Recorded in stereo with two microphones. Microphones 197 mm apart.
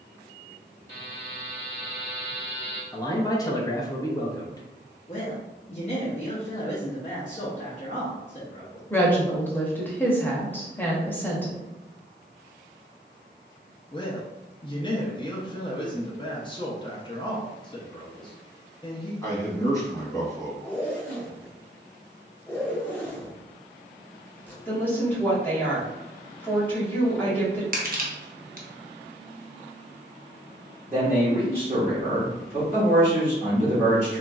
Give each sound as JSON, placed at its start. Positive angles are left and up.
{"t": 0.9, "sound": "a buzzer", "side_deg": 45, "distance_m": 2.0}
{"t": 2.9, "sound": "a man speaking", "side_deg": 20, "distance_m": 0.6}
{"t": 5.1, "sound": "a man speaking", "side_deg": 35, "distance_m": 0.8}
{"t": 8.9, "sound": "a woman speaking", "side_deg": 10, "distance_m": 0.7}
{"t": 13.9, "sound": "a man speaking", "side_deg": 25, "distance_m": 0.6}
{"t": 19.2, "sound": "a man speaking", "side_deg": 15, "distance_m": 1.0}
{"t": 20.6, "sound": "a zipper", "side_deg": 10, "distance_m": 0.7}
{"t": 24.6, "sound": "a woman speaking", "side_deg": 10, "distance_m": 1.4}
{"t": 27.7, "sound": "crushing", "side_deg": -50, "distance_m": 0.6}
{"t": 30.9, "sound": "a man speaking", "side_deg": -15, "distance_m": 1.3}